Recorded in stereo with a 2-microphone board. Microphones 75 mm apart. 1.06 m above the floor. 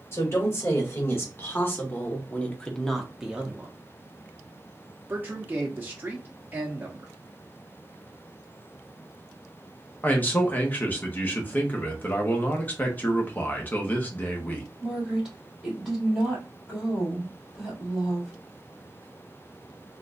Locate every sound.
0.1 s a woman speaking: 35° left (ahead or behind), 2.0 m; by 3.7 s 20° right (ahead or behind), 0.7 m
5.1 s a man speaking: 25° right (ahead or behind), 0.7 m
10.0 s a man speaking: 25° left (ahead or behind), 0.9 m
14.8 s a woman speaking: 5° right (ahead or behind), 2 m